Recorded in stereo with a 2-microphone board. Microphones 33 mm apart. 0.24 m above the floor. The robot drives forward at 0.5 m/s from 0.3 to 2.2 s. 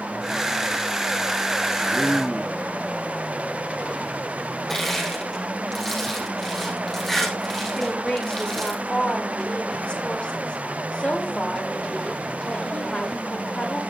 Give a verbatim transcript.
Being Riggs was not far from leading his forces, so far indeed that he might have cut up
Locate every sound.
1.8 s a man speaking: 10° right (ahead or behind), 4.5 m
4.7 s crushing: 10° left (ahead or behind), 3.5 m
7.8 s a woman speaking: 35° left (ahead or behind), 1.3 m